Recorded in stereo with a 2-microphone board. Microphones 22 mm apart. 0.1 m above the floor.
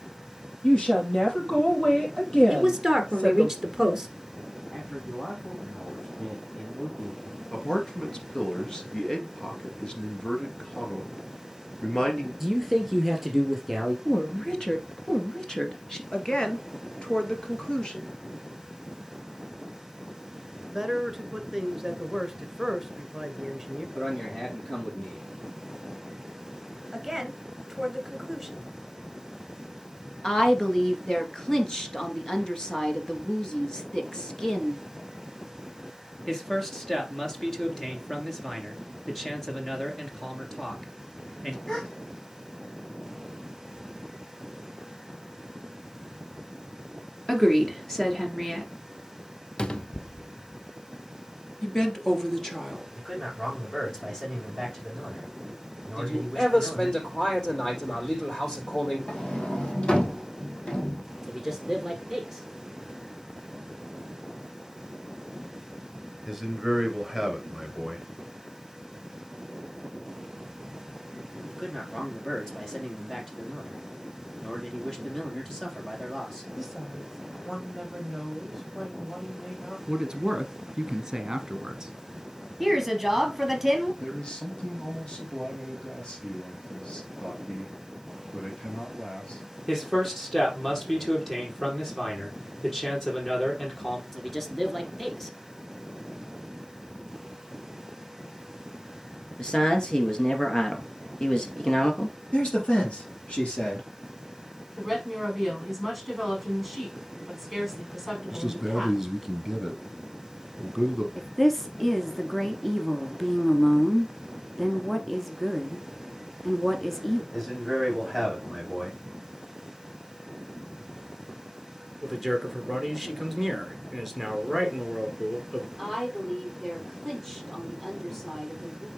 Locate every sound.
0.6 s a woman speaking: 35° left (ahead or behind), 3.5 m
2.5 s a woman speaking: 10° right (ahead or behind), 1.3 m
4.7 s a man speaking: 35° left (ahead or behind), 4.5 m
7.5 s a man speaking: 35° left (ahead or behind), 1.6 m
12.4 s a man speaking: 10° right (ahead or behind), 4 m
14.1 s a woman speaking: 35° left (ahead or behind), 1.7 m
16.1 s a woman speaking: 45° left (ahead or behind), 1.8 m
20.7 s a man speaking: 20° right (ahead or behind), 1.2 m
23.9 s a man speaking: 45° left (ahead or behind), 3 m
26.9 s a woman speaking: 10° right (ahead or behind), 1.9 m
30.2 s a woman speaking: 35° left (ahead or behind), 1.7 m
36.3 s a man speaking: 20° left (ahead or behind), 2 m
41.7 s a gasp: 25° left (ahead or behind), 3 m
47.3 s a woman speaking: 15° left (ahead or behind), 2.5 m
49.6 s a cupboard door: 50° left (ahead or behind), 0.5 m
51.6 s a woman speaking: 25° left (ahead or behind), 2 m
53.0 s a man speaking: 25° left (ahead or behind), 6 m
56.0 s a man speaking: 35° left (ahead or behind), 4 m
59.1 s a sliding door: 55° left (ahead or behind), 1.7 m
61.2 s a man speaking: 5° right (ahead or behind), 1.4 m
66.3 s a man speaking: 10° right (ahead or behind), 1.9 m
71.5 s a man speaking: 25° left (ahead or behind), 3 m
76.6 s a woman speaking: centre (ahead or behind), 4 m
79.9 s a man speaking: 30° right (ahead or behind), 1.3 m
82.6 s a woman speaking: 10° right (ahead or behind), 2.5 m
84.0 s a man speaking: 45° left (ahead or behind), 3.5 m
89.7 s a man speaking: 15° left (ahead or behind), 4 m
94.1 s a man speaking: 10° left (ahead or behind), 1.8 m
99.4 s a man speaking: 40° left (ahead or behind), 1.9 m
102.3 s a man speaking: 55° left (ahead or behind), 2.5 m
104.8 s a woman speaking: centre (ahead or behind), 5.5 m
108.3 s a man speaking: 20° right (ahead or behind), 1.7 m
111.2 s a woman speaking: 10° left (ahead or behind), 1.2 m
117.3 s a man speaking: 5° left (ahead or behind), 5.5 m
122.0 s a man speaking: 5° left (ahead or behind), 2.0 m
125.8 s a woman speaking: 15° left (ahead or behind), 3.5 m